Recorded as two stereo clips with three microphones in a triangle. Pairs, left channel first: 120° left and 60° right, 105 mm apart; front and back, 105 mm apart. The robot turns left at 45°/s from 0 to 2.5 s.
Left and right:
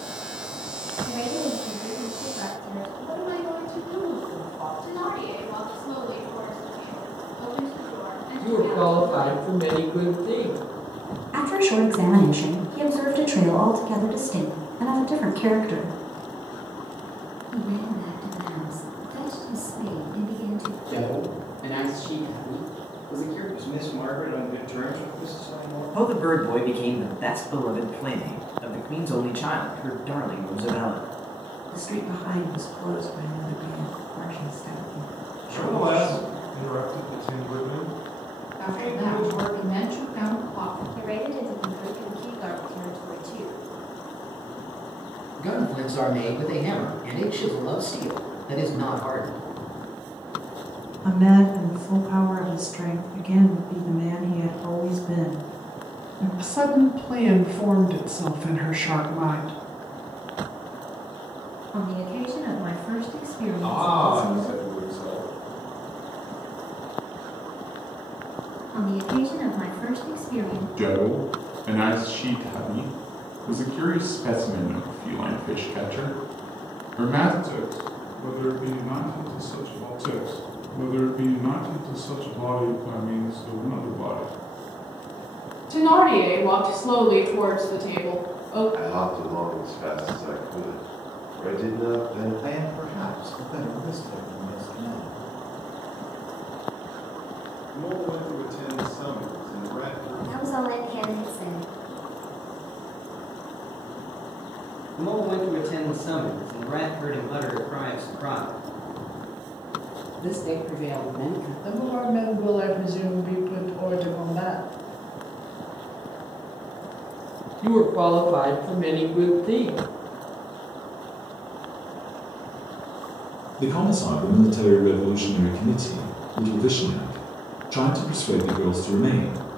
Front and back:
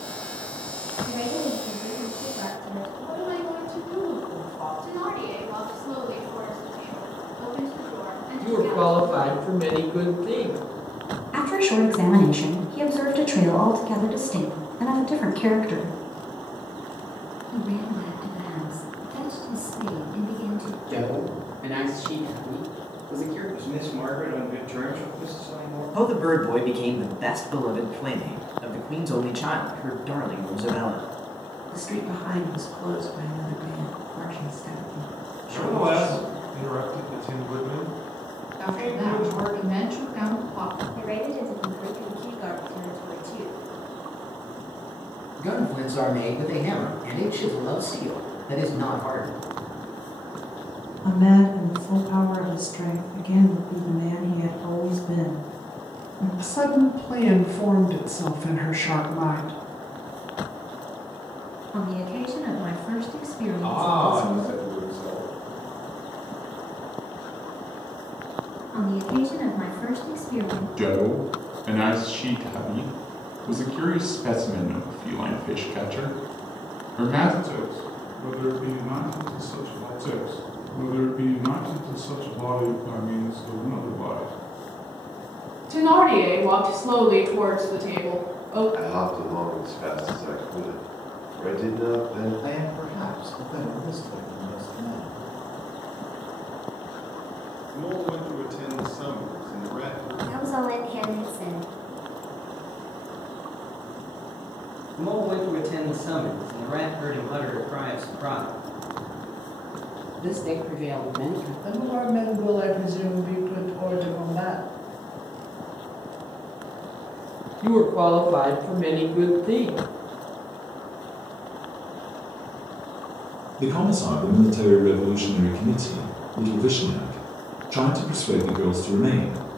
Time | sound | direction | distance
1.1 | a woman speaking | 115° right | 1.8 m
3.0 | a woman speaking | 40° right | 1.3 m
4.8 | a woman speaking | 135° left | 1.8 m
8.4 | a woman speaking | 95° left | 1.8 m
11.3 | a woman speaking | 55° right | 1.0 m
17.5 | a woman speaking | 110° right | 1.8 m
20.9 | a man speaking | 140° left | 1.9 m
23.5 | a man speaking | 120° left | 1.6 m
25.9 | a man speaking | 100° left | 1.0 m
31.7 | a woman speaking | 75° left | 1.2 m
35.5 | a man speaking | 140° left | 1.2 m
38.6 | a woman speaking | 110° left | 1.5 m
41.0 | a woman speaking | 5° left | 1.2 m
45.4 | a man speaking | 50° left | 1.4 m
51.0 | a woman speaking | 20° left | 1.7 m
56.4 | a woman speaking | 10° left | 1.1 m
61.7 | a woman speaking | 100° right | 1.0 m
63.6 | a man speaking | 35° left | 1.5 m
68.7 | a woman speaking | straight ahead | 1.7 m
70.8 | a man speaking | 105° right | 1.2 m
77.4 | a man speaking | 155° left | 1.5 m
80.0 | a man speaking | 30° left | 1.1 m
85.7 | a woman speaking | 140° left | 1.5 m
88.7 | a man speaking | 110° right | 1.7 m
92.4 | a man speaking | 10° right | 1.7 m
97.7 | a man speaking | 95° left | 1.6 m
100.2 | a woman speaking | 140° left | 1.0 m
105.0 | a man speaking | 165° left | 1.0 m
110.2 | a woman speaking | 125° left | 1.1 m
111.6 | a woman speaking | 175° left | 1.1 m
117.6 | a woman speaking | 120° right | 1.2 m
123.6 | a man speaking | 140° left | 1.6 m